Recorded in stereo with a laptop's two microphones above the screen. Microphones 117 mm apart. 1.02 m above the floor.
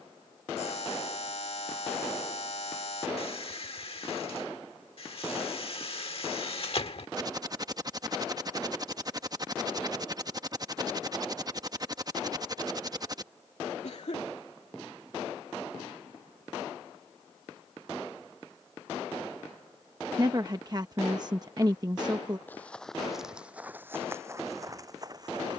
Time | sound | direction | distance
0.6 | a buzzer | 60° left (ahead or behind) | ?
3.2 | a squeak | 55° left (ahead or behind) | ?
7.2 | typing on a keyboard | 35° right (ahead or behind) | ?
13.8 | a cough | 70° left (ahead or behind) | ?
20.2 | a woman speaking | 35° right (ahead or behind) | ?
22.5 | running footsteps | 15° left (ahead or behind) | ?